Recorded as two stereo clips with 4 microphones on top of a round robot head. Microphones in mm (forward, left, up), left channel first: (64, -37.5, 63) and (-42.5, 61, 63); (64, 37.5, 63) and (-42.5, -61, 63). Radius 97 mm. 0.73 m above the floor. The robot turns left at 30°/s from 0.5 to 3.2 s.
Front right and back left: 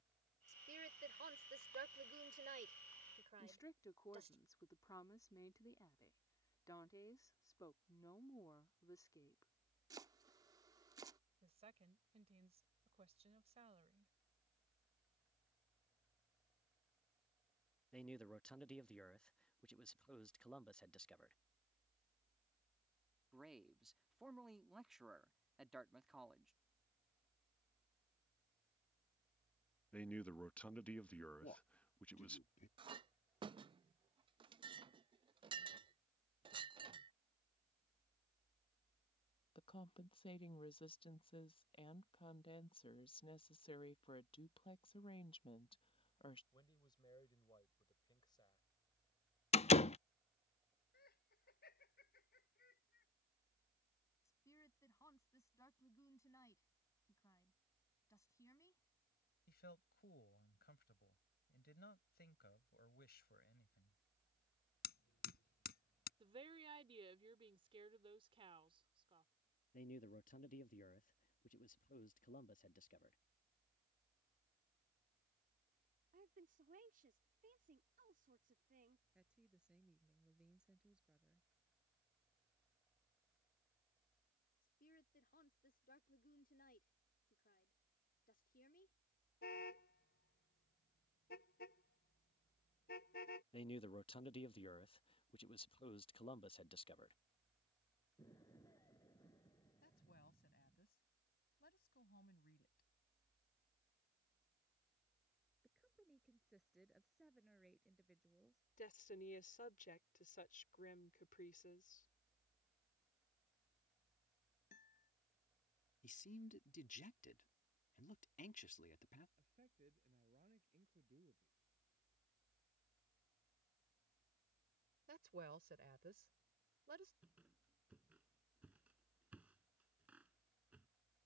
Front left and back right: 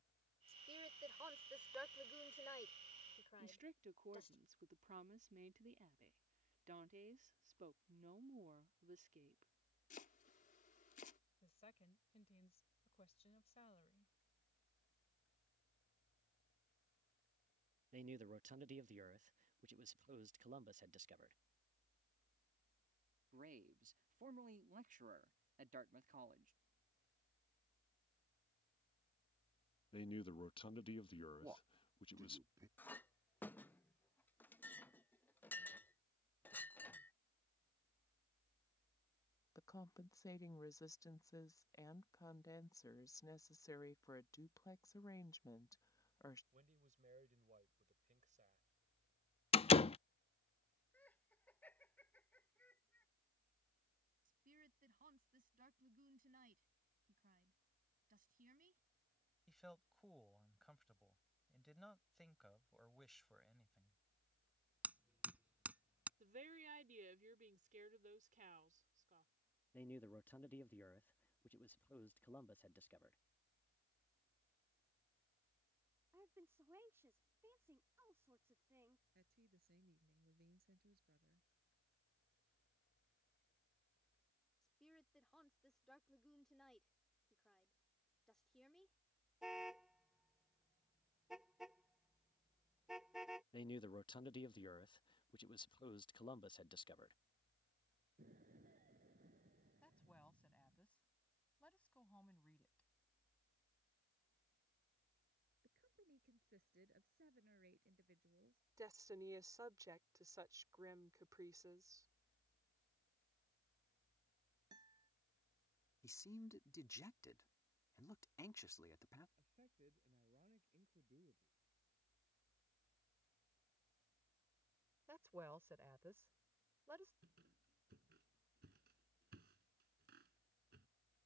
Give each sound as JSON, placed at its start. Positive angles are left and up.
{"t": 0.5, "sound": "a woman speaking", "azimuth_deg": 175}
{"t": 3.4, "sound": "a woman speaking", "azimuth_deg": -110}
{"t": 9.9, "sound": "chopping", "azimuth_deg": 75}
{"t": 11.4, "sound": "a woman speaking", "azimuth_deg": 90}
{"t": 17.9, "sound": "a man speaking", "azimuth_deg": -125}
{"t": 23.3, "sound": "a man speaking", "azimuth_deg": -135}
{"t": 29.9, "sound": "a man speaking", "azimuth_deg": 35}
{"t": 31.4, "sound": "a man speaking", "azimuth_deg": -75}
{"t": 32.8, "sound": "a clink", "azimuth_deg": 110}
{"t": 39.5, "sound": "a woman speaking", "azimuth_deg": -15}
{"t": 46.5, "sound": "a man speaking", "azimuth_deg": -105}
{"t": 49.5, "sound": "a door slam", "azimuth_deg": 0}
{"t": 50.9, "sound": "laughter", "azimuth_deg": -35}
{"t": 54.2, "sound": "a woman speaking", "azimuth_deg": -115}
{"t": 59.5, "sound": "a man speaking", "azimuth_deg": -45}
{"t": 64.8, "sound": "hammering", "azimuth_deg": -60}
{"t": 66.2, "sound": "a woman speaking", "azimuth_deg": -170}
{"t": 69.7, "sound": "a man speaking", "azimuth_deg": -35}
{"t": 76.1, "sound": "a woman speaking", "azimuth_deg": 150}
{"t": 79.2, "sound": "a woman speaking", "azimuth_deg": -140}
{"t": 84.6, "sound": "a woman speaking", "azimuth_deg": -45}
{"t": 89.4, "sound": "a car horn", "azimuth_deg": -50}
{"t": 93.5, "sound": "a man speaking", "azimuth_deg": -5}
{"t": 98.2, "sound": "an explosion", "azimuth_deg": -110}
{"t": 99.8, "sound": "a woman speaking", "azimuth_deg": -40}
{"t": 105.6, "sound": "a woman speaking", "azimuth_deg": -135}
{"t": 108.8, "sound": "a woman speaking", "azimuth_deg": -70}
{"t": 114.7, "sound": "a guitar", "azimuth_deg": -75}
{"t": 116.0, "sound": "a man speaking", "azimuth_deg": -25}
{"t": 119.4, "sound": "a man speaking", "azimuth_deg": 175}
{"t": 125.1, "sound": "a woman speaking", "azimuth_deg": 145}
{"t": 127.2, "sound": "a squeak", "azimuth_deg": -140}